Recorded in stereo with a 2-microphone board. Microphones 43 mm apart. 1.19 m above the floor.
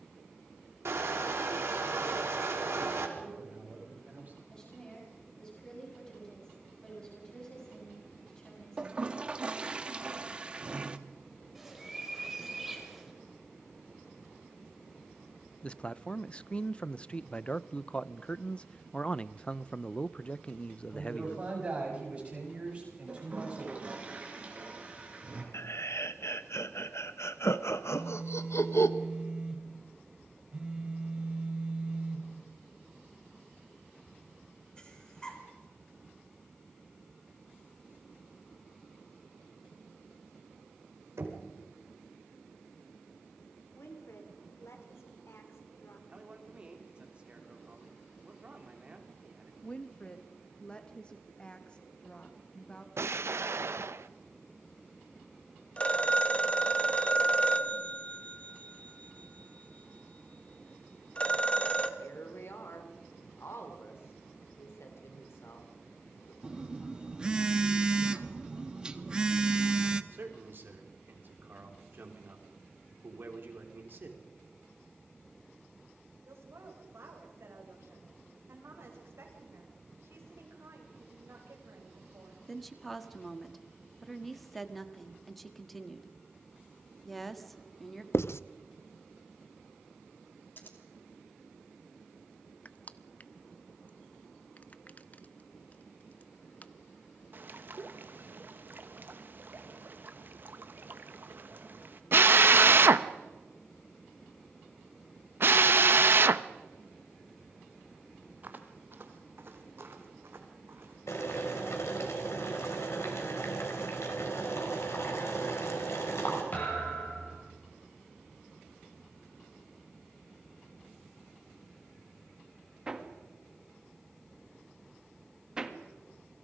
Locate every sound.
0.8 s crushing: 70° right (ahead or behind), 3.5 m
3.2 s a man speaking: 40° right (ahead or behind), 6 m
4.5 s a woman speaking: 15° left (ahead or behind), 6.5 m
8.8 s a toilet flushing: 25° right (ahead or behind), 1.0 m
11.6 s a bird: 5° right (ahead or behind), 4.5 m
15.6 s a man speaking: 25° left (ahead or behind), 0.6 m
20.9 s a man speaking: 30° right (ahead or behind), 8 m
23.1 s a toilet flushing: 30° right (ahead or behind), 5 m
25.5 s laughter: 85° left, 1.0 m
27.9 s a phone buzzing: 20° right (ahead or behind), 4 m
34.8 s breathing: 20° left (ahead or behind), 4 m
41.2 s knocking: 85° right, 4.5 m
43.7 s a woman speaking: 85° left, 4 m
46.1 s a man speaking: 25° right (ahead or behind), 3.5 m
49.6 s a woman speaking: 20° left (ahead or behind), 1.2 m
53.0 s an explosion: 75° right (ahead or behind), 0.8 m
55.8 s a phone ringing: 25° left (ahead or behind), 1.5 m
62.0 s a woman speaking: 65° left (ahead or behind), 3.5 m
66.4 s a phone buzzing: 20° right (ahead or behind), 1.2 m
70.1 s a man speaking: 55° right (ahead or behind), 3.5 m
76.2 s a woman speaking: 75° right (ahead or behind), 6.5 m
82.5 s a woman speaking: 5° left (ahead or behind), 1.9 m
88.1 s writing: 70° left (ahead or behind), 0.6 m
90.6 s scissors: 45° left (ahead or behind), 3 m
92.7 s crushing: 35° left (ahead or behind), 0.8 m
97.3 s a bird: 45° right (ahead or behind), 1.3 m
102.1 s a drill: 60° right (ahead or behind), 0.8 m
108.4 s footsteps: 40° right (ahead or behind), 1.6 m; by 112.1 s 60° right (ahead or behind), 5 m
111.1 s boiling: 80° left, 4.5 m
116.5 s a thud: 45° left (ahead or behind), 9 m
122.9 s hammering: 15° right (ahead or behind), 1.8 m